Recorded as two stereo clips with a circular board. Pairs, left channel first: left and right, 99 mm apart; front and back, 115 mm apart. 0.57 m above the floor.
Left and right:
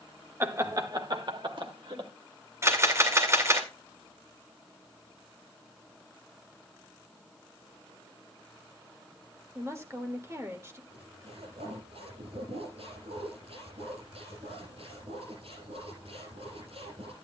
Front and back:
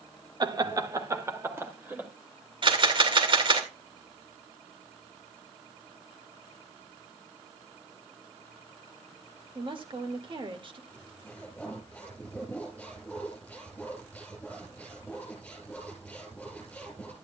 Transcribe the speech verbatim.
We must go in the carriage.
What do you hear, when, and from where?
0.4 s laughter: 145° right, 1.3 m; by 2.1 s 110° right, 2.5 m
2.6 s a camera shutter: 145° right, 2.5 m
9.6 s a woman speaking: 145° right, 1.7 m
10.9 s a zipper: 80° right, 7.5 m